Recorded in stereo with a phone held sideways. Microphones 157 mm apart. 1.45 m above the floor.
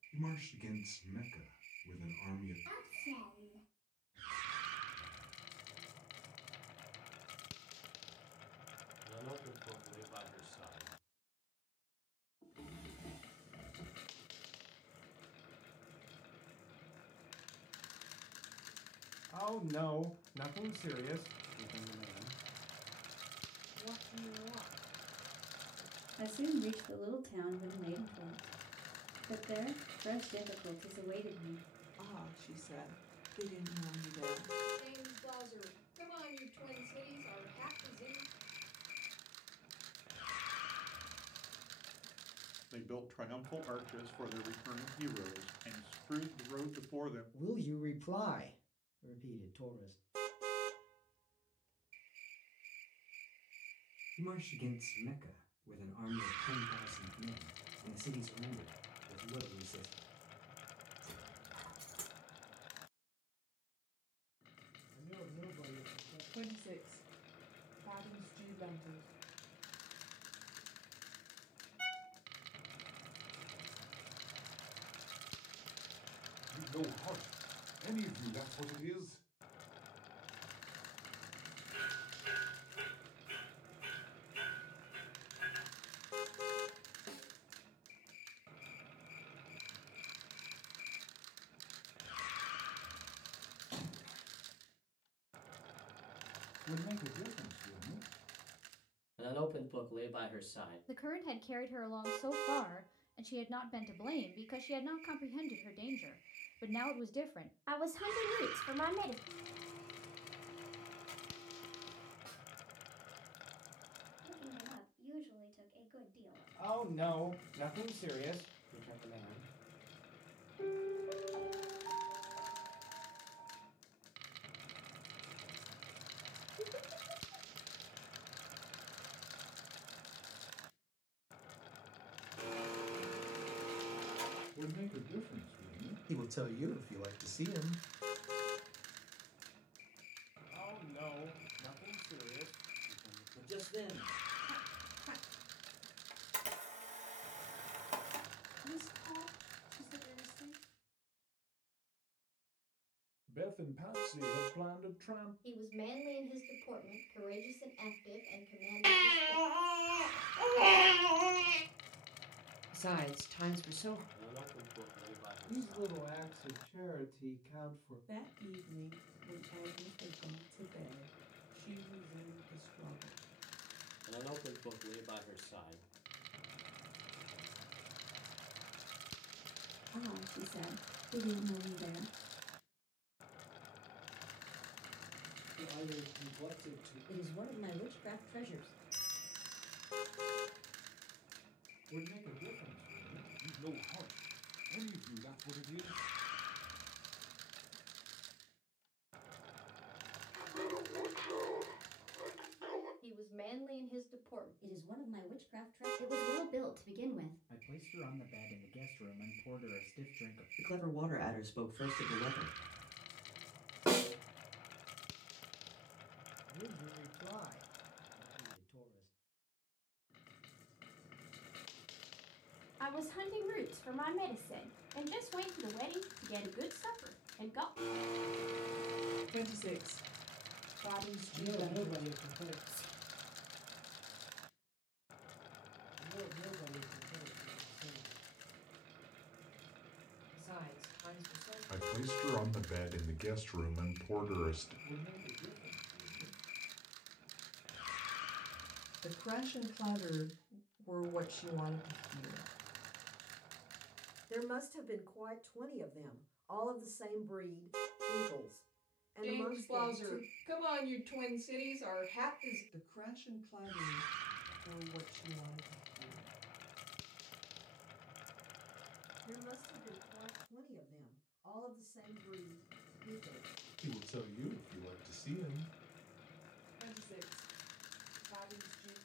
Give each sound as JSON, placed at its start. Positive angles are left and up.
{"t": 0.1, "sound": "a man speaking", "side_deg": 80, "distance_m": 1.5}
{"t": 2.6, "sound": "a child speaking", "side_deg": -50, "distance_m": 2.0}
{"t": 9.1, "sound": "a man speaking", "side_deg": 0, "distance_m": 1.0}
{"t": 12.4, "sound": "a drawer", "side_deg": 45, "distance_m": 1.6}
{"t": 19.3, "sound": "a man speaking", "side_deg": 20, "distance_m": 0.6}
{"t": 23.8, "sound": "a woman speaking", "side_deg": -50, "distance_m": 2.0}
{"t": 26.2, "sound": "a woman speaking", "side_deg": -60, "distance_m": 0.8}
{"t": 32.0, "sound": "a woman speaking", "side_deg": 5, "distance_m": 0.8}
{"t": 34.8, "sound": "a woman speaking", "side_deg": 60, "distance_m": 1.8}
{"t": 42.7, "sound": "a man speaking", "side_deg": 0, "distance_m": 0.7}
{"t": 47.3, "sound": "a man speaking", "side_deg": 50, "distance_m": 0.7}
{"t": 54.2, "sound": "a man speaking", "side_deg": -85, "distance_m": 1.5}
{"t": 61.0, "sound": "a dropped coin", "side_deg": -35, "distance_m": 1.7}
{"t": 64.9, "sound": "a man speaking", "side_deg": 55, "distance_m": 1.3}
{"t": 66.3, "sound": "a woman speaking", "side_deg": -55, "distance_m": 0.6}
{"t": 71.8, "sound": "a violin", "side_deg": 10, "distance_m": 0.6}
{"t": 76.5, "sound": "a man speaking", "side_deg": 80, "distance_m": 1.8}
{"t": 81.7, "sound": "hammering", "side_deg": -65, "distance_m": 2.0}
{"t": 87.1, "sound": "a snare drum", "side_deg": 75, "distance_m": 0.6}
{"t": 93.6, "sound": "a splash", "side_deg": -50, "distance_m": 1.4}
{"t": 96.7, "sound": "a man speaking", "side_deg": 35, "distance_m": 1.3}
{"t": 99.2, "sound": "a man speaking", "side_deg": 65, "distance_m": 1.5}
{"t": 100.9, "sound": "a woman speaking", "side_deg": 25, "distance_m": 0.5}
{"t": 107.7, "sound": "a woman speaking", "side_deg": -20, "distance_m": 0.6}
{"t": 109.3, "sound": "a blender", "side_deg": 40, "distance_m": 1.1}
{"t": 112.2, "sound": "a snare drum", "side_deg": -70, "distance_m": 1.2}
{"t": 114.2, "sound": "a woman speaking", "side_deg": -60, "distance_m": 1.2}
{"t": 116.5, "sound": "a man speaking", "side_deg": 60, "distance_m": 1.4}
{"t": 120.6, "sound": "a piano", "side_deg": 45, "distance_m": 1.5}
{"t": 126.6, "sound": "a giggle", "side_deg": -45, "distance_m": 2.0}
{"t": 132.4, "sound": "a blender", "side_deg": -40, "distance_m": 1.0}
{"t": 134.6, "sound": "a man speaking", "side_deg": -75, "distance_m": 2.0}
{"t": 136.1, "sound": "a man speaking", "side_deg": -20, "distance_m": 0.6}
{"t": 140.5, "sound": "a man speaking", "side_deg": 40, "distance_m": 0.7}
{"t": 143.3, "sound": "a man speaking", "side_deg": -40, "distance_m": 0.8}
{"t": 146.1, "sound": "a camera shutter", "side_deg": -50, "distance_m": 0.5}
{"t": 148.6, "sound": "a woman speaking", "side_deg": 65, "distance_m": 1.9}
{"t": 153.3, "sound": "a man speaking", "side_deg": -75, "distance_m": 0.6}
{"t": 155.4, "sound": "a woman speaking", "side_deg": 50, "distance_m": 1.6}
{"t": 158.8, "sound": "a baby crying", "side_deg": -40, "distance_m": 1.5}
{"t": 162.7, "sound": "a woman speaking", "side_deg": 70, "distance_m": 0.7}
{"t": 164.2, "sound": "a man speaking", "side_deg": -20, "distance_m": 0.8}
{"t": 165.5, "sound": "a man speaking", "side_deg": 55, "distance_m": 2.0}
{"t": 168.1, "sound": "a woman speaking", "side_deg": -75, "distance_m": 1.1}
{"t": 174.1, "sound": "a man speaking", "side_deg": 45, "distance_m": 0.8}
{"t": 179.9, "sound": "a woman speaking", "side_deg": -70, "distance_m": 1.3}
{"t": 185.6, "sound": "a man speaking", "side_deg": -60, "distance_m": 2.0}
{"t": 187.1, "sound": "a woman speaking", "side_deg": 70, "distance_m": 1.6}
{"t": 188.9, "sound": "a bell", "side_deg": 25, "distance_m": 0.7}
{"t": 191.9, "sound": "a man speaking", "side_deg": -75, "distance_m": 1.3}
{"t": 193.4, "sound": "a man speaking", "side_deg": -40, "distance_m": 0.7}
{"t": 200.3, "sound": "laughter", "side_deg": -25, "distance_m": 1.3}
{"t": 203.0, "sound": "a woman speaking", "side_deg": 10, "distance_m": 1.0}
{"t": 204.6, "sound": "a woman speaking", "side_deg": -70, "distance_m": 1.3}
{"t": 206.0, "sound": "a woman speaking", "side_deg": -85, "distance_m": 0.9}
{"t": 207.5, "sound": "a man speaking", "side_deg": 55, "distance_m": 0.7}
{"t": 210.6, "sound": "a man speaking", "side_deg": 85, "distance_m": 1.5}
{"t": 213.9, "sound": "a snare drum", "side_deg": -20, "distance_m": 1.0}
{"t": 216.5, "sound": "a man speaking", "side_deg": 50, "distance_m": 0.6}
{"t": 222.8, "sound": "a woman speaking", "side_deg": 20, "distance_m": 1.1}
{"t": 227.8, "sound": "a blender", "side_deg": 50, "distance_m": 2.0}
{"t": 229.3, "sound": "a woman speaking", "side_deg": 70, "distance_m": 1.4}
{"t": 231.3, "sound": "a man speaking", "side_deg": 45, "distance_m": 1.5}
{"t": 232.7, "sound": "whispering", "side_deg": -70, "distance_m": 1.7}
{"t": 236.0, "sound": "a man speaking", "side_deg": 30, "distance_m": 1.1}
{"t": 240.4, "sound": "a woman speaking", "side_deg": -55, "distance_m": 1.7}
{"t": 241.7, "sound": "a man speaking", "side_deg": 5, "distance_m": 0.8}
{"t": 244.8, "sound": "a man speaking", "side_deg": -75, "distance_m": 1.4}
{"t": 249.0, "sound": "a woman speaking", "side_deg": 60, "distance_m": 1.0}
{"t": 254.3, "sound": "a woman speaking", "side_deg": -15, "distance_m": 0.8}
{"t": 259.2, "sound": "a woman speaking", "side_deg": -75, "distance_m": 1.6}
{"t": 262.7, "sound": "a woman speaking", "side_deg": 70, "distance_m": 1.4}
{"t": 269.2, "sound": "a woman speaking", "side_deg": -75, "distance_m": 2.0}
{"t": 273.8, "sound": "a man speaking", "side_deg": 80, "distance_m": 1.7}
{"t": 276.8, "sound": "a woman speaking", "side_deg": -80, "distance_m": 1.7}